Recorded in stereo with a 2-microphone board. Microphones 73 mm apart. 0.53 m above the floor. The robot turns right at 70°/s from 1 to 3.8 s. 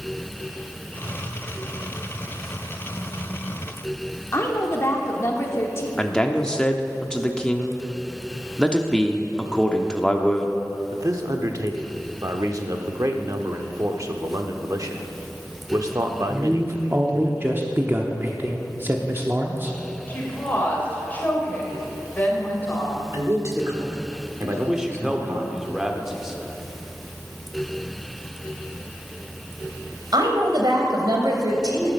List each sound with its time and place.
4.3 s a woman speaking: 35° left (ahead or behind), 1.5 m
6.0 s a man speaking: 10° left (ahead or behind), 0.8 m
10.9 s a man speaking: 50° right (ahead or behind), 1.0 m
16.3 s a man speaking: 30° right (ahead or behind), 0.9 m
20.1 s a woman speaking: 25° left (ahead or behind), 2.5 m
23.1 s a man speaking: 40° right (ahead or behind), 1.8 m
24.6 s a man speaking: 10° right (ahead or behind), 1.2 m
30.1 s a woman speaking: 70° right (ahead or behind), 2 m